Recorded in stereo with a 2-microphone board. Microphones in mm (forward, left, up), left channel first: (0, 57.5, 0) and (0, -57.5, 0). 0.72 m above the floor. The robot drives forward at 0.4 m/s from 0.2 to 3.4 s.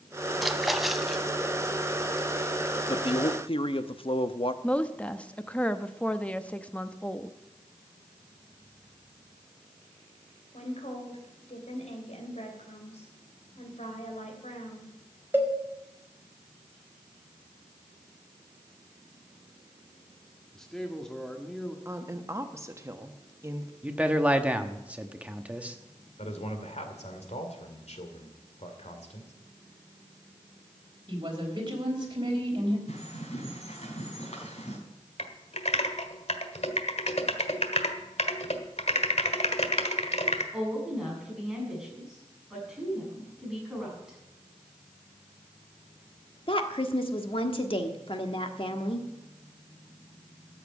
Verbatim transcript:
But the old theory of the flow of water... Most deaths occur before they are six months old. When cold, dip in egg and breadcrumbs and fry a light brown. The stables are near... On an opposite hill in... You'd better lie down, said the Countess. That is one of the habits I must alter in the children, thought Constance. He was a vigilance committee in his... Old enough to be ambitious, but too young to be corrupt. That Christmas was one to date from in that family.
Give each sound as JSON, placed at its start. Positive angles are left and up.
{"t": 0.4, "sound": "a splash", "side_deg": 0, "distance_m": 0.8}
{"t": 2.9, "sound": "a man speaking", "side_deg": 50, "distance_m": 0.7}
{"t": 4.6, "sound": "a woman speaking", "side_deg": 10, "distance_m": 0.7}
{"t": 10.5, "sound": "a woman speaking", "side_deg": 70, "distance_m": 3.5}
{"t": 15.3, "sound": "a cowbell", "side_deg": -15, "distance_m": 1.6}
{"t": 20.5, "sound": "a man speaking", "side_deg": 5, "distance_m": 1.4}
{"t": 21.9, "sound": "a woman speaking", "side_deg": -25, "distance_m": 1.2}
{"t": 23.8, "sound": "a man speaking", "side_deg": -10, "distance_m": 1.1}
{"t": 26.2, "sound": "a man speaking", "side_deg": 75, "distance_m": 2.5}
{"t": 31.1, "sound": "a woman speaking", "side_deg": -40, "distance_m": 3.5}
{"t": 32.9, "sound": "a bird", "side_deg": 65, "distance_m": 4.0}
{"t": 35.2, "sound": "typing on a keyboard", "side_deg": 65, "distance_m": 1.4}
{"t": 40.5, "sound": "a woman speaking", "side_deg": -5, "distance_m": 6.5}
{"t": 46.5, "sound": "a woman speaking", "side_deg": 50, "distance_m": 1.4}